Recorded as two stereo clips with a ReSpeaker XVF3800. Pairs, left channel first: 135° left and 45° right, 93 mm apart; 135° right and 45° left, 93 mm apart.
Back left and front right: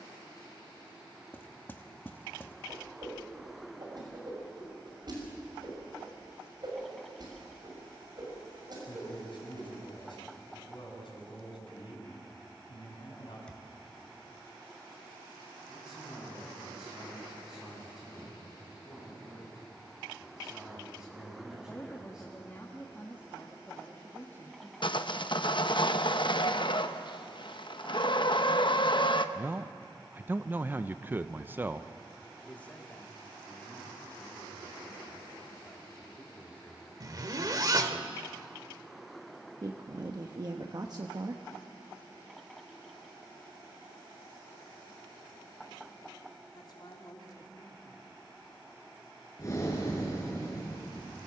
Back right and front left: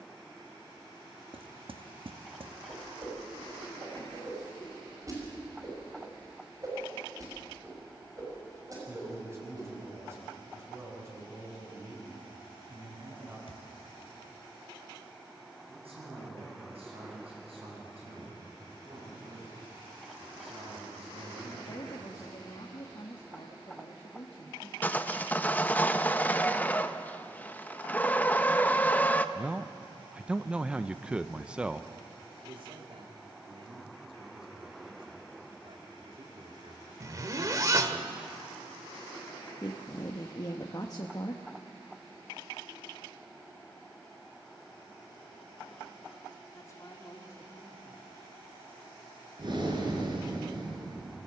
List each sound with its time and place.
1.3 s knocking: 65° left, 1.0 m
2.7 s a whoosh: 10° right, 6 m
8.9 s a man speaking: 105° left, 6 m
13.5 s a thud: 145° right, 2.5 m
15.7 s a man speaking: 40° left, 9 m
21.6 s a woman speaking: 160° right, 1.5 m
24.8 s sawing: 155° left, 0.7 m
29.4 s a man speaking: 20° right, 0.6 m
32.4 s a man speaking: 60° left, 3 m
37.0 s a zipper: 5° right, 1.2 m
39.6 s a woman speaking: 85° right, 0.9 m
46.5 s a man speaking: 170° left, 3 m
49.4 s breathing: 80° left, 4 m